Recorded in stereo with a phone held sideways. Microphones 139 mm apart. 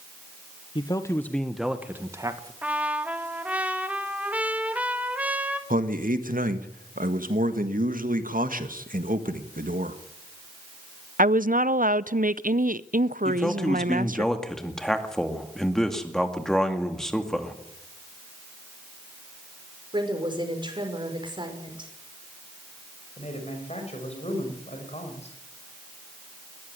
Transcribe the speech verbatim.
He felt he was being delicate and tactful. On the eighth night, I was more than usually cautious in opening the door. I was not allowed to make any inquiries of my master. He felt he was being master. delicate and tactful in this about the drawing room sofa. Brenda was in a tremor of excitement. The native manufacture was ruined by the colonists.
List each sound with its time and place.
0.8 s a man speaking: 35° left (ahead or behind), 1.1 m; by 2.5 s 25° right (ahead or behind), 1.8 m
2.6 s a trumpet: 10° right (ahead or behind), 1.5 m
5.7 s a man speaking: 80° right, 1.6 m
11.2 s a woman speaking: 75° right (ahead or behind), 0.6 m
13.2 s a man speaking: 5° left (ahead or behind), 2.5 m
19.9 s a woman speaking: 35° right (ahead or behind), 5.5 m
23.2 s a man speaking: 50° left (ahead or behind), 6 m